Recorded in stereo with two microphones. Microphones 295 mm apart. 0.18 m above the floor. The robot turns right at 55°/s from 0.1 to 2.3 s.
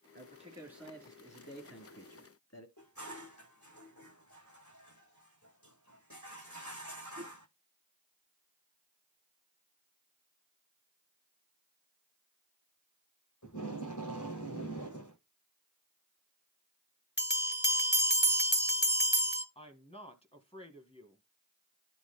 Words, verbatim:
a particular scientist is a daytime creature. That it, I'm not afraid of you.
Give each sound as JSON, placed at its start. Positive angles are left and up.
{"t": 0.1, "sound": "a man speaking", "azimuth_deg": -40, "distance_m": 3.0}
{"t": 2.8, "sound": "dishes clattering", "side_deg": 75, "distance_m": 7.5}
{"t": 7.2, "sound": "a whoosh", "side_deg": -30, "distance_m": 1.0}
{"t": 13.4, "sound": "tape being pulled", "side_deg": 75, "distance_m": 7.5}
{"t": 17.2, "sound": "a bell", "side_deg": 35, "distance_m": 0.7}
{"t": 19.6, "sound": "a woman speaking", "side_deg": 20, "distance_m": 1.6}